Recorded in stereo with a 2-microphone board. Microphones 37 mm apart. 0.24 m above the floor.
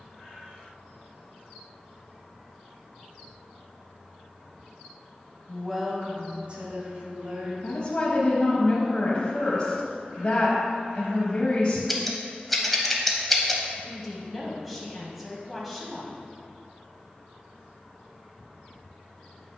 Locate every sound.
5.5 s a woman speaking: centre (ahead or behind), 1.2 m; by 7.5 s 55° right (ahead or behind), 1.9 m
7.6 s a woman speaking: 25° left (ahead or behind), 1.0 m
11.9 s scissors: centre (ahead or behind), 0.8 m
13.8 s a woman speaking: 5° right (ahead or behind), 1.4 m